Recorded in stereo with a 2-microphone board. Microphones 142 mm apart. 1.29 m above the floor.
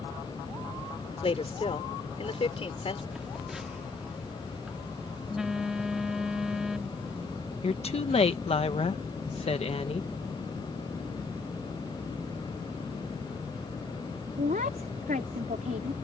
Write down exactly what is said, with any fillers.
Later still, in the fifteenth century. "You're too late, Lyra," said Annie. "What?" cried simple Katy.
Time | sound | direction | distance
1.2 | a woman speaking | 40° left (ahead or behind) | ?
3.1 | a phone buzzing | 5° right (ahead or behind) | ?
7.6 | a woman speaking | 45° left (ahead or behind) | ?
14.4 | a woman speaking | 75° right (ahead or behind) | ?